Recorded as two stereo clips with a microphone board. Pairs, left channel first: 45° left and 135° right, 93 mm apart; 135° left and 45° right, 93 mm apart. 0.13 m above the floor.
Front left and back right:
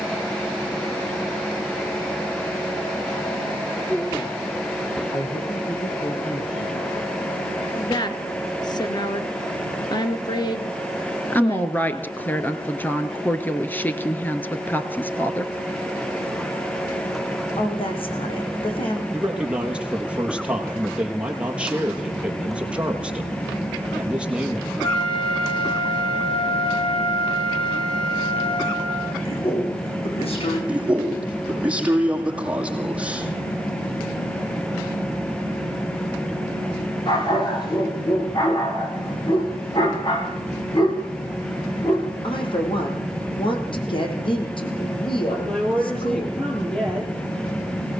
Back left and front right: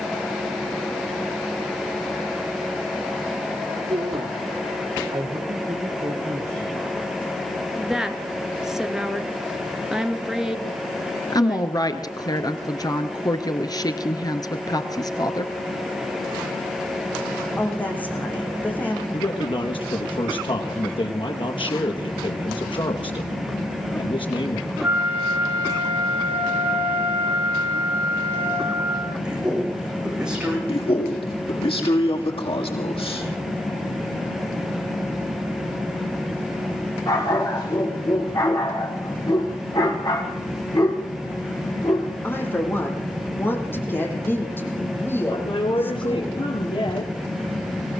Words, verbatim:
That, said Howard, I'm afraid... I'm all right, declared Uncle John, cordially shaking hands with Patsy's father. Oh, that's fine. But then... He recognized for the first time that they might not share the opinions of Charleston, and its name. Behold, the mystery, behold, the mystery of the cosmos. I, for one, want to get into the real. My orders ain't come yet.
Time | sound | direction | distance
3.9 | a woman speaking | 30° right | 3.5 m
7.8 | a woman speaking | 40° left | 1.9 m
11.3 | a woman speaking | 110° left | 2 m
17.6 | a woman speaking | 65° left | 7 m
19.1 | a man speaking | 150° left | 3.5 m
24.8 | a flute | 30° left | 6.5 m
29.2 | a man speaking | 35° left | 8 m
30.7 | a man speaking | 150° left | 6 m
37.1 | a dog barking | 85° left | 5.5 m
42.2 | a woman speaking | 70° left | 5.5 m
45.3 | a woman speaking | 125° left | 4 m